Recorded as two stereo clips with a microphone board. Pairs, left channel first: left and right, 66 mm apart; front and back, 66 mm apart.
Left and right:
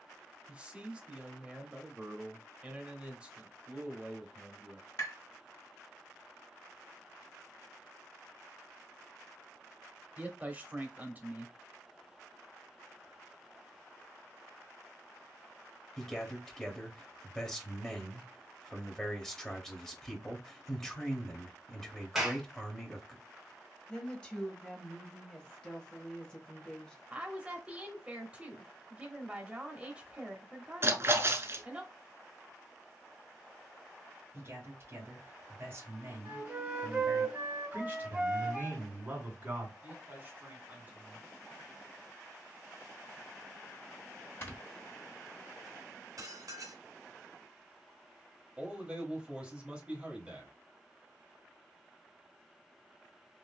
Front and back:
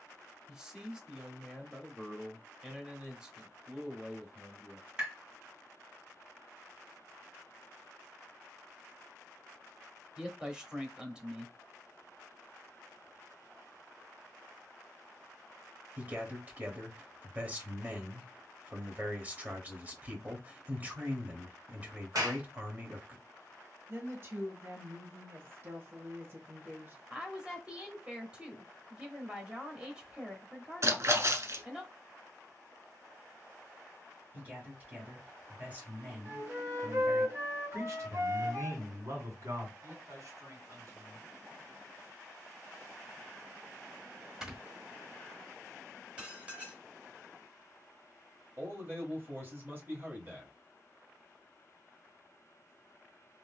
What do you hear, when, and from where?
0.5 s a man speaking: 125° right, 1.1 m
5.0 s tapping: 105° left, 1.7 m
10.2 s a man speaking: 115° right, 1.0 m
16.0 s a man speaking: 160° left, 1.0 m
22.1 s a clap: 175° right, 1.8 m
23.9 s a woman speaking: 160° left, 1.3 m
27.1 s a woman speaking: 130° right, 0.9 m
30.8 s a splash: 140° right, 0.8 m
34.3 s a man speaking: 120° right, 2.5 m
36.2 s a flute: 155° right, 2 m
37.7 s a man speaking: 150° right, 2.5 m
39.8 s a man speaking: 150° right, 2.5 m
44.4 s snoring: 105° left, 1.7 m
46.2 s dishes clattering: 110° right, 1.8 m
48.6 s a man speaking: 155° right, 1.3 m